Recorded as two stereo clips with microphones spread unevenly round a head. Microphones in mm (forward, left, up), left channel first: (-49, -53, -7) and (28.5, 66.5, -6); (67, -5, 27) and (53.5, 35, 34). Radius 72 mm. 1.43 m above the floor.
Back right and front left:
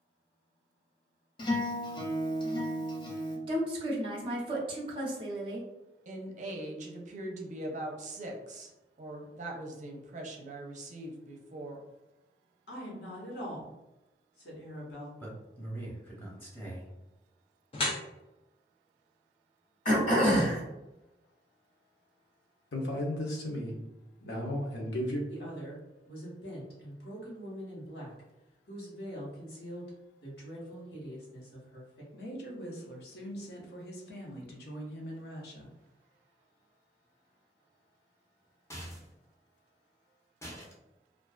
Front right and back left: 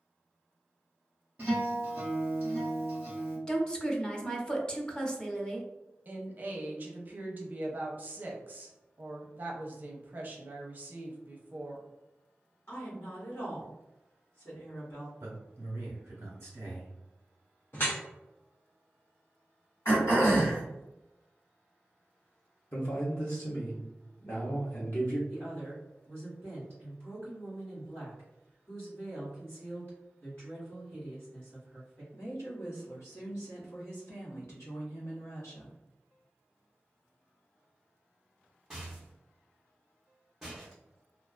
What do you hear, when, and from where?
1.4 s a guitar: straight behind, 0.6 m
3.5 s a woman speaking: straight ahead, 0.8 m
6.0 s a woman speaking: 80° left, 0.5 m
12.7 s a woman speaking: 130° right, 1.3 m
15.2 s a man speaking: 155° left, 0.7 m
17.7 s dripping: 110° right, 0.5 m
19.9 s throat clearing: 105° right, 1.8 m
22.7 s a man speaking: 125° right, 0.7 m
25.3 s a woman speaking: 130° right, 1.2 m
32.1 s a woman speaking: 110° right, 0.7 m
38.7 s a rattle: straight behind, 0.7 m